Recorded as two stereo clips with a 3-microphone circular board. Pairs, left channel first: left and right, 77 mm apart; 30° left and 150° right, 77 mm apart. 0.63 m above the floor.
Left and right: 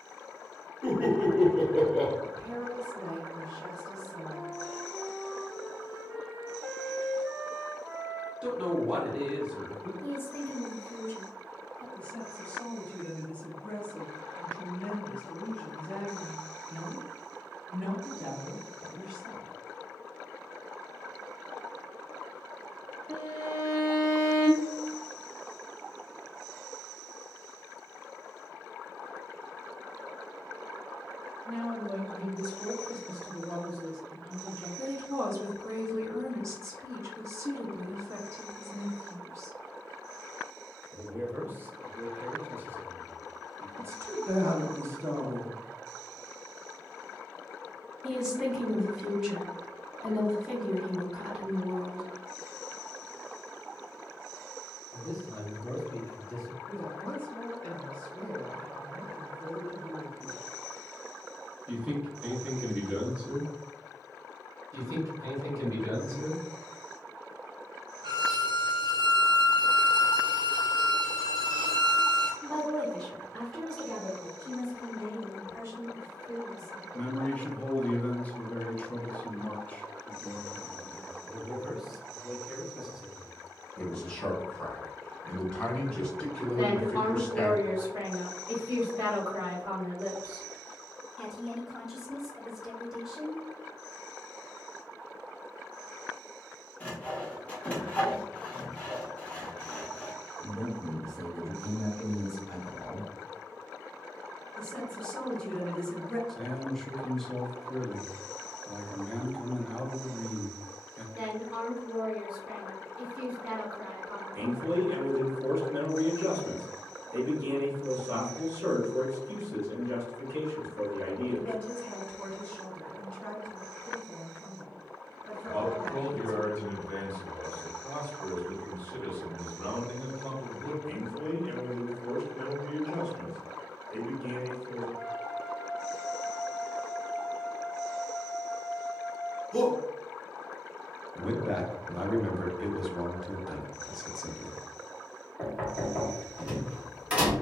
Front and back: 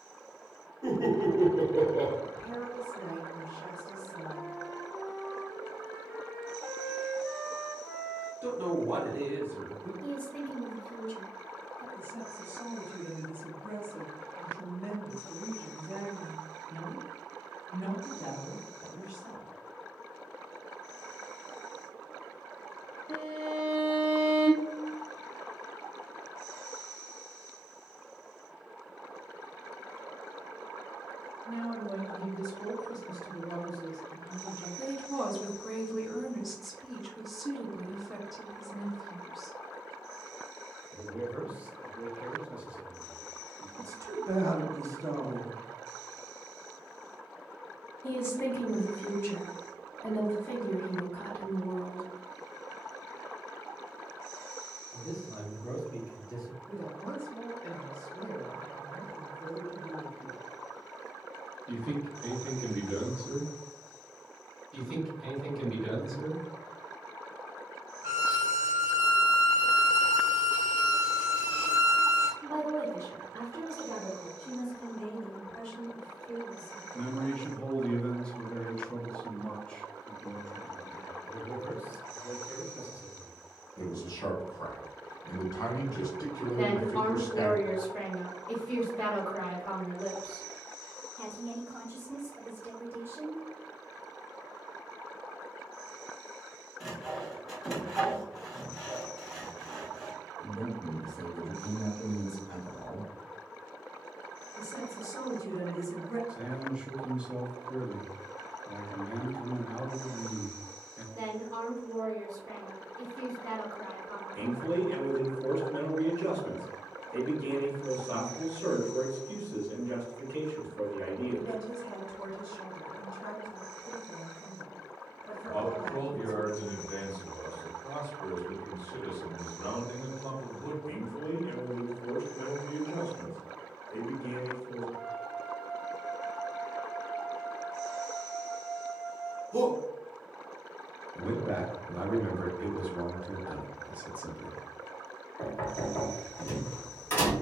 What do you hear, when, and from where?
0.8 s laughter: 145° right, 1.2 m; by 2.1 s 165° left, 1.0 m
2.2 s a woman speaking: 80° right, 1.1 m
4.3 s a flute: 30° right, 1.3 m
8.4 s a woman speaking: 150° right, 0.7 m
10.0 s a woman speaking: 80° left, 0.7 m
11.9 s a woman speaking: 155° left, 0.8 m
16.7 s a woman speaking: 10° right, 1.4 m
23.1 s a violin: 30° right, 0.9 m
31.4 s a woman speaking: 15° left, 1.5 m
34.8 s a woman speaking: 60° right, 0.9 m
40.9 s a man speaking: 95° right, 0.6 m
43.8 s a woman speaking: 130° right, 0.7 m
48.0 s a woman speaking: 10° right, 1.0 m
54.9 s a man speaking: 50° left, 1.1 m
56.7 s a woman speaking: 60° left, 0.7 m
61.7 s a man speaking: 135° right, 0.7 m
64.7 s a man speaking: 65° right, 1.5 m
68.0 s a violin: 90° right, 0.7 m
72.4 s a woman speaking: 175° left, 0.7 m
74.4 s a woman speaking: 45° right, 1.5 m
76.9 s a man speaking: 80° left, 0.5 m
81.2 s a man speaking: 165° right, 0.6 m
83.8 s a man speaking: 10° left, 1.5 m
86.6 s a woman speaking: 40° right, 1.2 m
91.2 s a woman speaking: 170° right, 1.1 m
96.8 s sawing: 125° left, 0.7 m
100.4 s a man speaking: 60° right, 1.8 m
104.6 s a woman speaking: 15° left, 0.9 m
106.3 s a man speaking: 165° left, 0.5 m
111.2 s a woman speaking: 155° right, 1.2 m
114.3 s a man speaking: 110° right, 1.2 m
121.3 s a woman speaking: 15° left, 1.5 m
125.5 s a man speaking: 45° left, 1.1 m
130.8 s a man speaking: 5° right, 1.2 m
134.9 s a flute: 45° right, 1.6 m
139.5 s a shout: 170° left, 0.9 m
141.2 s a man speaking: 170° right, 0.5 m
145.4 s knocking: 20° right, 1.1 m